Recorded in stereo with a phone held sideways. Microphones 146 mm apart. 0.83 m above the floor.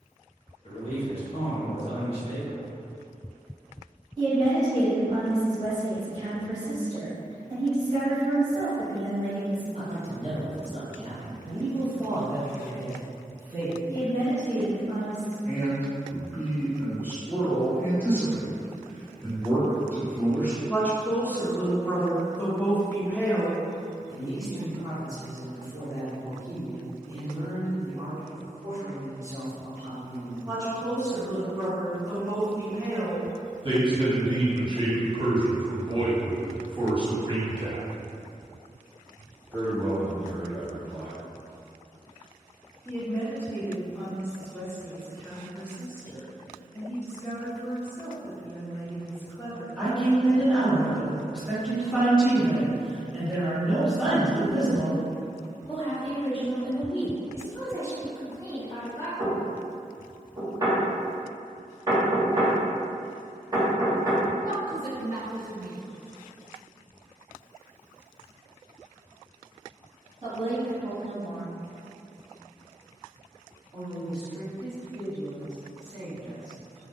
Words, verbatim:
The relief poem was unmistakable. He had meditated upon Missus Westgate's account of her sister, and he discovered for himself that the young lady's aunt no, it's not Catherine. We will follow that faith. He had meditated upon Missus And bee and squirrel anticipated, and worked to flourish much closer, little brother, though both be pale. The Eastern Provinces before that he had learned the art of portraying himself upon much closer, little brother, though both be pale. They said indeed the shape of Persia from boyhood for a supreme cat. Very well, Mary, I replied. He had meditated on Missus Westgate's account of her sister, and he discovered for himself that the young lady was clever. I came in an hour ago, expecting to find Tina, and there are no signs of it visible. We'll have the original in the week. Suppose I should complain about a record. But William had told no more. Only the strictest vigilance saved us.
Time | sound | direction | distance
0.6 | a man speaking | 40° left (ahead or behind) | 1.1 m
4.2 | a woman speaking | 25° right (ahead or behind) | 0.9 m
9.7 | a man speaking | 40° left (ahead or behind) | 1.3 m
11.4 | a man speaking | 30° right (ahead or behind) | 1.1 m
13.9 | a woman speaking | 20° left (ahead or behind) | 1.2 m
15.4 | a man speaking | 15° left (ahead or behind) | 1.2 m
20.7 | a woman speaking | 10° left (ahead or behind) | 0.5 m
24.1 | a man speaking | 20° right (ahead or behind) | 0.9 m
30.4 | a woman speaking | 25° right (ahead or behind) | 0.8 m
33.6 | a man speaking | 35° right (ahead or behind) | 0.7 m
39.5 | a man speaking | 10° left (ahead or behind) | 1.5 m
42.9 | a woman speaking | 15° left (ahead or behind) | 0.6 m
49.8 | a woman speaking | 5° right (ahead or behind) | 0.9 m
55.7 | a woman speaking | 35° left (ahead or behind) | 0.8 m
57.3 | a woman speaking | 20° left (ahead or behind) | 0.9 m
59.2 | knocking | 25° right (ahead or behind) | 1.1 m
64.4 | a woman speaking | 60° left (ahead or behind) | 1.5 m
70.2 | a woman speaking | 35° right (ahead or behind) | 0.9 m
73.7 | a woman speaking | 25° left (ahead or behind) | 1.5 m